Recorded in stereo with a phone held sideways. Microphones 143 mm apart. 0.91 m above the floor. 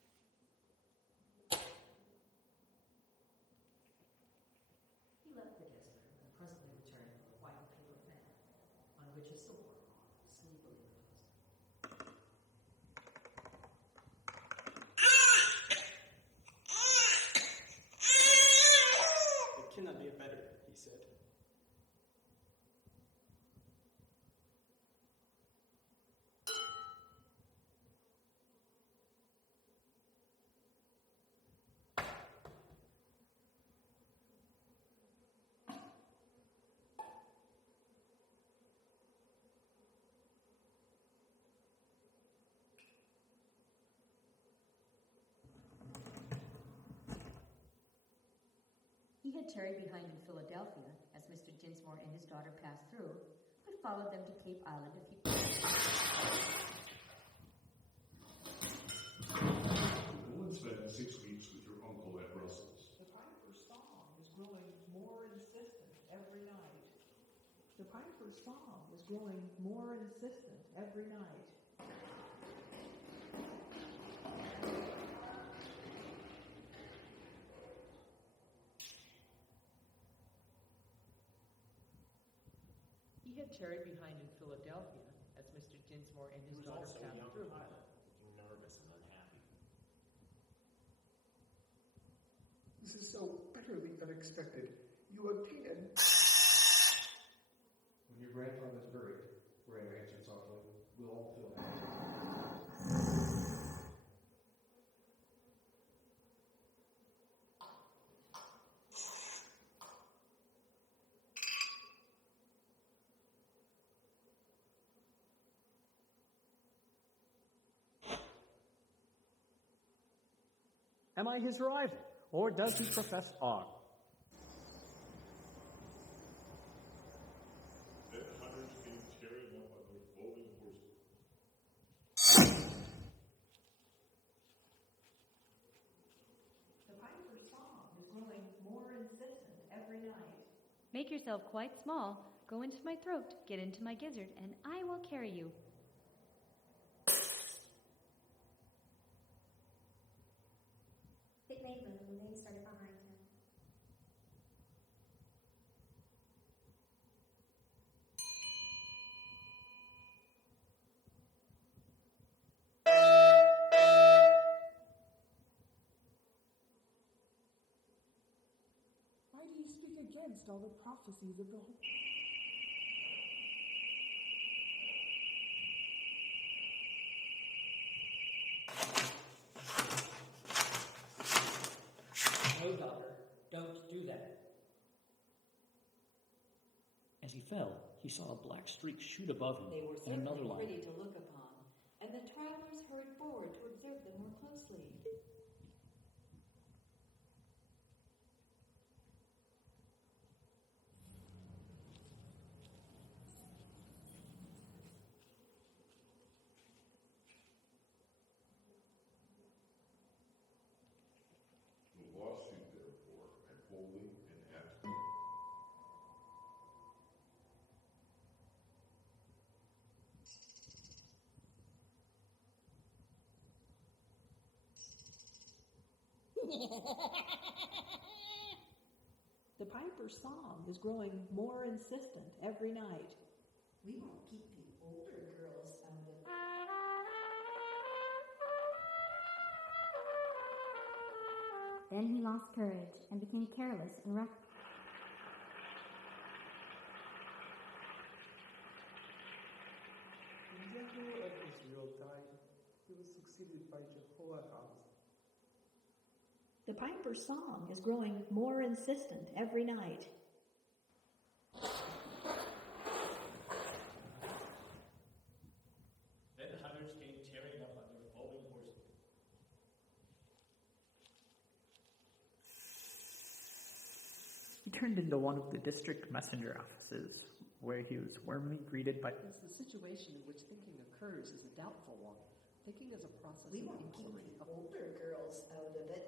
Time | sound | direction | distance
1.5 | tearing paper | 40° right (ahead or behind) | 0.9 m
5.2 | a man speaking | 35° right (ahead or behind) | 7 m
11.8 | typing on a keyboard | 20° right (ahead or behind) | 0.7 m
15.0 | a baby crying | 45° right (ahead or behind) | 1.3 m
19.6 | a man speaking | 55° right (ahead or behind) | 2.5 m
26.5 | dishes clattering | 30° right (ahead or behind) | 4 m
32.0 | a door slam | 35° right (ahead or behind) | 1.7 m
35.7 | a splash | 10° left (ahead or behind) | 4 m
37.0 | a pop | 35° left (ahead or behind) | 3.5 m
42.8 | a finger snap | 10° right (ahead or behind) | 5 m
45.4 | a cupboard door | 20° left (ahead or behind) | 1.1 m
49.2 | a woman speaking | 20° right (ahead or behind) | 1.6 m
55.2 | breaking glass | 30° right (ahead or behind) | 4 m
60.1 | a man speaking | 10° right (ahead or behind) | 6.5 m
63.0 | a woman speaking | 50° right (ahead or behind) | 4 m
67.8 | a woman speaking | 25° right (ahead or behind) | 1.4 m
71.8 | running footsteps | 10° left (ahead or behind) | 3 m
78.8 | frying | 40° left (ahead or behind) | 6.5 m
83.2 | a woman speaking | 10° right (ahead or behind) | 1.7 m
86.5 | a man speaking | 45° right (ahead or behind) | 2 m
92.8 | a man speaking | 75° right (ahead or behind) | 1.9 m
96.0 | a drill | 25° right (ahead or behind) | 1.4 m
98.1 | a man speaking | 20° right (ahead or behind) | 6 m
101.6 | snoring | 20° right (ahead or behind) | 1.2 m
107.6 | a running tap | 30° right (ahead or behind) | 5 m
108.9 | tearing paper | 45° left (ahead or behind) | 1.2 m
111.4 | dishes clattering | 65° left (ahead or behind) | 0.8 m
118.0 | a whoosh | 50° right (ahead or behind) | 0.7 m
121.2 | a man speaking | 25° right (ahead or behind) | 0.5 m
122.7 | writing | 65° left (ahead or behind) | 2.5 m
124.3 | a bird | 20° right (ahead or behind) | 7 m
128.1 | a man speaking | 5° right (ahead or behind) | 6.5 m
132.2 | a thud | 20° right (ahead or behind) | 0.6 m
136.9 | a woman speaking | 10° right (ahead or behind) | 5 m
140.9 | a woman speaking | 10° left (ahead or behind) | 0.6 m
147.1 | breaking glass | 15° right (ahead or behind) | 1.9 m
151.5 | a woman speaking | 15° left (ahead or behind) | 3 m
158.2 | a bell | 75° right (ahead or behind) | 2.0 m
162.9 | a fire alarm | 5° right (ahead or behind) | 5.5 m
169.3 | a woman speaking | 35° right (ahead or behind) | 0.9 m
171.8 | an alarm | 70° right (ahead or behind) | 2.5 m
178.7 | scissors | centre (ahead or behind) | 1.0 m
182.5 | a woman speaking | 45° right (ahead or behind) | 2.5 m
187.2 | a man speaking | 50° left (ahead or behind) | 0.7 m
189.7 | a woman speaking | 45° left (ahead or behind) | 2.5 m
195.1 | a cowbell | 50° right (ahead or behind) | 1.0 m
200.9 | keys jangling | 35° left (ahead or behind) | 6.5 m
207.3 | a finger snap | 55° right (ahead or behind) | 7 m
211.9 | a man speaking | 5° left (ahead or behind) | 7.5 m
214.8 | a guitar | 30° left (ahead or behind) | 2.5 m
220.2 | a bird | 75° right (ahead or behind) | 1.8 m
226.4 | laughter | 40° left (ahead or behind) | 0.6 m
229.6 | a woman speaking | 40° left (ahead or behind) | 0.6 m
233.8 | a woman speaking | 85° right | 4.5 m
236.2 | a trumpet | 35° left (ahead or behind) | 0.6 m
241.9 | a woman speaking | 15° left (ahead or behind) | 0.6 m
244.4 | boiling | 15° left (ahead or behind) | 3 m
250.5 | a woman speaking | 25° right (ahead or behind) | 1.8 m
256.7 | a woman speaking | 55° right (ahead or behind) | 1.0 m
261.5 | footsteps | 35° right (ahead or behind) | 1.1 m
266.4 | a man speaking | 5° right (ahead or behind) | 5 m
272.4 | a running tap | 20° right (ahead or behind) | 2.5 m
274.7 | a man speaking | 15° left (ahead or behind) | 0.6 m
279.2 | a man speaking | 35° right (ahead or behind) | 1.2 m
283.5 | a woman speaking | 5° left (ahead or behind) | 4 m